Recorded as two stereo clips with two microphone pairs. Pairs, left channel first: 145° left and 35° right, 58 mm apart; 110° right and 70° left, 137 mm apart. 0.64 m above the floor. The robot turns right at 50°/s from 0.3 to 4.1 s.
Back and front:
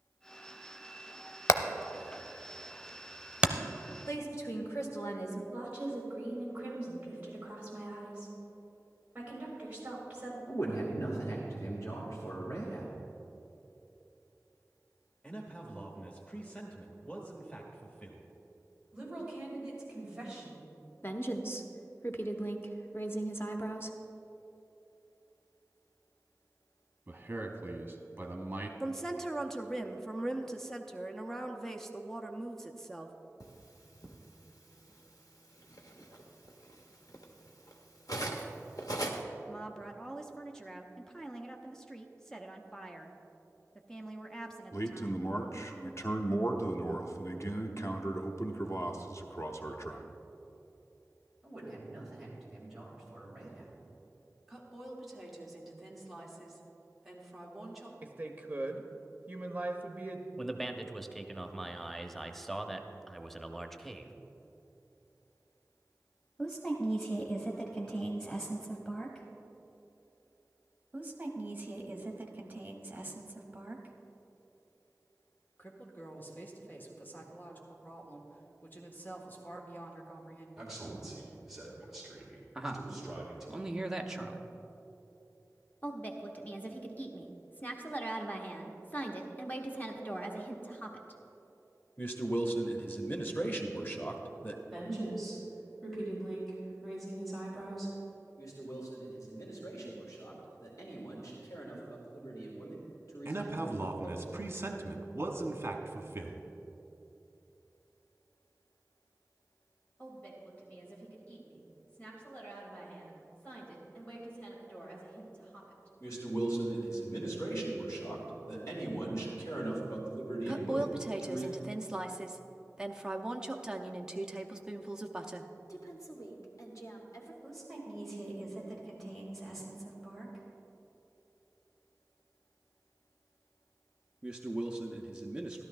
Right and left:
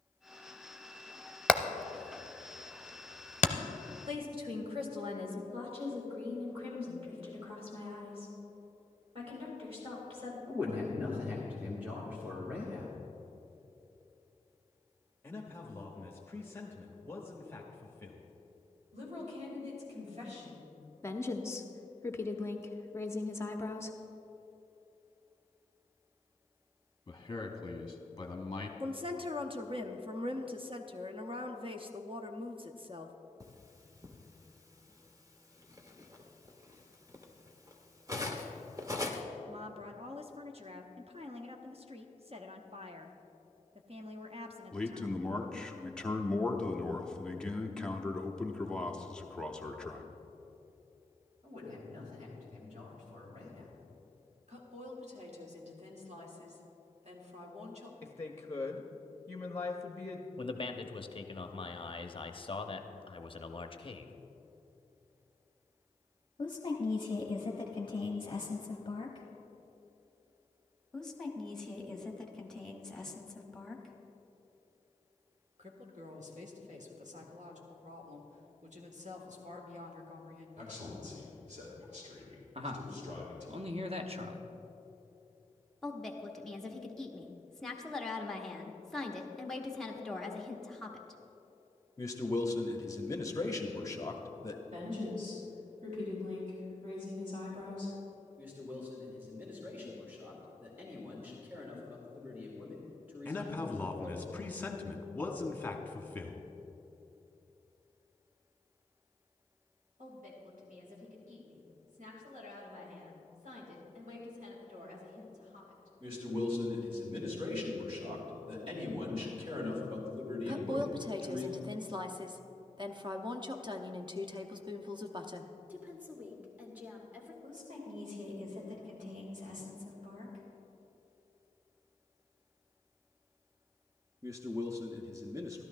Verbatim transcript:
Placed between Crystal and his blotches of green and crimson drifted across my eyes. My conductor stopped suddenly. I wouldn't have nothing happen to them jars for a readout. Anna Pavlovna's presentiment was in fact fulfilled. Liberal candidate's confession. Vengeance, repeated Link, raising his eyebrows. But Heracles, by the might... From center unto rim, from rim to center, in a round vase the water moves itself. Ma brought all his furniture out and piling it up in the street, set it on fire. The family were absent at the time. Late in the march, we turned more to the north and again encountered open crevasses across our track. I wouldn't have nothing happen to them jars for a readout. Cut boiled potatoes into thin slices, then fry one chop. If they could, human life would be a... When the bandage was taken off my eyes, I saw that I was in a large cave. Whose magnesia is it that contains essence of bark? Whose magnesia is it that contains essence of bark? Crippled girl was face to face with a psychological problem, which in itself was far beyond her comprehension. Excellency, said Maestrady. Aha. Only hear that, Charlotte. Old Vic looked at me as if he could eat me, snatched the letter out of my hand, signed it, and waved his hand at the door as a hint to hop it. Mister Wilson and his administration were shocked that... Vengeance, repeated Link, raising his eyebrows. Mister Wilson and his administration were shocked that anyone should care enough about the liberty of women to... Anna Pavlovna's presentiment was in fact fulfilled. Old Vic looked at me as if he could eat me, snatched the letter out of my hand, signed it, and waved his hand at the door as a hint to hop it. Mister Wilson and his administration were shocked that anyone should care enough about the liberty... Cut boiled potatoes into thin slices, then fry one chopped onion in two tablespoonfuls of butter. Two pence a week, and jam every... Whose magnesia is it that contains essence of bark? Mister Wilson and his administration...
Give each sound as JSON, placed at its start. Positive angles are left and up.
{"t": 1.5, "sound": "hammering", "azimuth_deg": 170, "distance_m": 0.5}
{"t": 4.1, "sound": "a woman speaking", "azimuth_deg": 115, "distance_m": 1.6}
{"t": 5.5, "sound": "a woman speaking", "azimuth_deg": 30, "distance_m": 4.0}
{"t": 10.5, "sound": "a man speaking", "azimuth_deg": 145, "distance_m": 1.4}
{"t": 15.2, "sound": "a man speaking", "azimuth_deg": -170, "distance_m": 1.0}
{"t": 18.9, "sound": "a woman speaking", "azimuth_deg": 40, "distance_m": 3.5}
{"t": 21.0, "sound": "a woman speaking", "azimuth_deg": -175, "distance_m": 0.8}
{"t": 27.1, "sound": "a man speaking", "azimuth_deg": -65, "distance_m": 0.8}
{"t": 28.8, "sound": "a woman speaking", "azimuth_deg": 65, "distance_m": 0.7}
{"t": 33.4, "sound": "cutlery clinking", "azimuth_deg": 135, "distance_m": 0.9}
{"t": 39.5, "sound": "a woman speaking", "azimuth_deg": 70, "distance_m": 0.9}
{"t": 44.7, "sound": "a man speaking", "azimuth_deg": 165, "distance_m": 1.0}
{"t": 51.4, "sound": "a man speaking", "azimuth_deg": 50, "distance_m": 3.5}
{"t": 54.5, "sound": "a woman speaking", "azimuth_deg": 55, "distance_m": 1.7}
{"t": 58.0, "sound": "a woman speaking", "azimuth_deg": -60, "distance_m": 0.7}
{"t": 60.4, "sound": "a man speaking", "azimuth_deg": -130, "distance_m": 0.7}
{"t": 66.4, "sound": "a woman speaking", "azimuth_deg": -145, "distance_m": 0.9}
{"t": 70.9, "sound": "a woman speaking", "azimuth_deg": -25, "distance_m": 1.2}
{"t": 75.6, "sound": "a woman speaking", "azimuth_deg": 90, "distance_m": 1.5}
{"t": 80.6, "sound": "a man speaking", "azimuth_deg": 50, "distance_m": 2.5}
{"t": 82.5, "sound": "a man speaking", "azimuth_deg": 45, "distance_m": 0.9}
{"t": 85.8, "sound": "a woman speaking", "azimuth_deg": 165, "distance_m": 1.0}
{"t": 92.0, "sound": "a man speaking", "azimuth_deg": -170, "distance_m": 1.1}
{"t": 94.7, "sound": "a woman speaking", "azimuth_deg": 55, "distance_m": 4.0}
{"t": 98.4, "sound": "a man speaking", "azimuth_deg": 145, "distance_m": 2.0}
{"t": 103.2, "sound": "a man speaking", "azimuth_deg": -35, "distance_m": 1.0}
{"t": 110.0, "sound": "a woman speaking", "azimuth_deg": 80, "distance_m": 3.0}
{"t": 116.0, "sound": "a man speaking", "azimuth_deg": 120, "distance_m": 3.5}
{"t": 120.5, "sound": "a woman speaking", "azimuth_deg": 40, "distance_m": 0.7}
{"t": 125.7, "sound": "a woman speaking", "azimuth_deg": 150, "distance_m": 1.6}
{"t": 127.4, "sound": "a woman speaking", "azimuth_deg": 60, "distance_m": 3.0}
{"t": 134.2, "sound": "a man speaking", "azimuth_deg": 30, "distance_m": 0.6}